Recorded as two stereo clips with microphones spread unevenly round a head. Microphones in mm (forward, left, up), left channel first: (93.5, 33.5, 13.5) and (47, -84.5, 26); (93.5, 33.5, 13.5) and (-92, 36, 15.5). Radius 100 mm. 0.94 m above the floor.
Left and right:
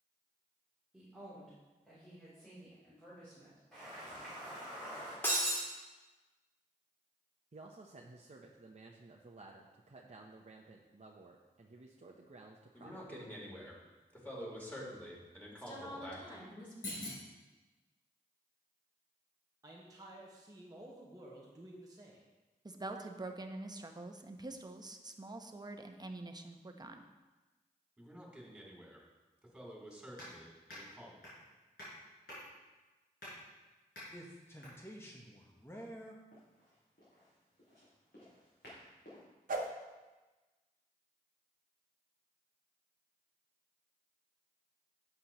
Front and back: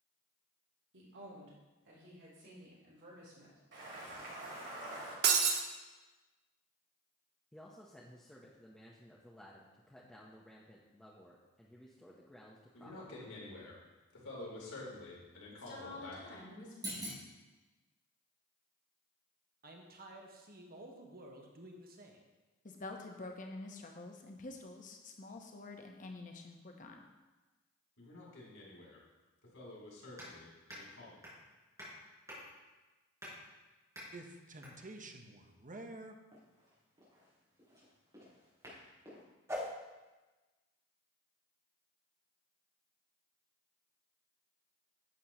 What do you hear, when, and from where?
0.9 s a woman speaking: 160° left, 2.5 m; by 3.6 s 150° left, 5 m
3.7 s boiling: 155° left, 4 m
5.2 s breaking glass: 150° left, 0.8 m
7.5 s a man speaking: 85° right, 0.8 m
12.7 s a man speaking: 5° right, 3.5 m
15.5 s a woman speaking: 20° left, 5 m
16.8 s a clunk: 110° left, 3.5 m
19.6 s a man speaking: 175° right, 1.2 m
22.6 s a woman speaking: 50° right, 1.0 m
28.0 s a man speaking: 25° right, 3 m
30.2 s hammering: 105° left, 4.5 m
34.1 s a man speaking: 140° left, 1.0 m
36.3 s running footsteps: 120° left, 4 m; by 39.2 s 105° left, 5.5 m
39.5 s a whoosh: 105° right, 0.9 m